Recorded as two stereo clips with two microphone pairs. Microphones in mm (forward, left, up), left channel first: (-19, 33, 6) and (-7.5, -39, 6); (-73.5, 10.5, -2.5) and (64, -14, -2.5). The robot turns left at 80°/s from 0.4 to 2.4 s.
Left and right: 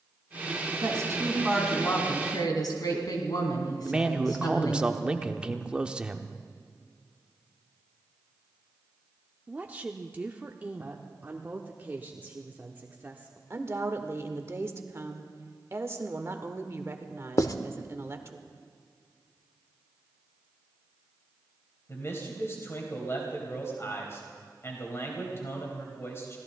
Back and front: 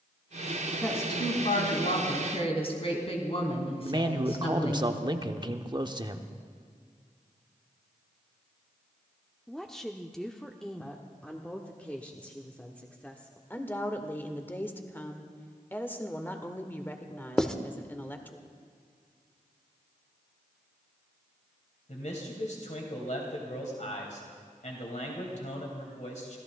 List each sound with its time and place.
0.8 s a woman speaking: 110° right, 3.5 m; by 4.8 s 125° left, 3.5 m
3.9 s a man speaking: 15° right, 0.9 m
9.5 s a woman speaking: 110° right, 0.7 m
10.8 s a woman speaking: 120° right, 1.2 m
13.5 s a woman speaking: 120° right, 1.4 m
17.4 s writing: 85° left, 0.8 m
21.9 s a man speaking: 145° left, 3 m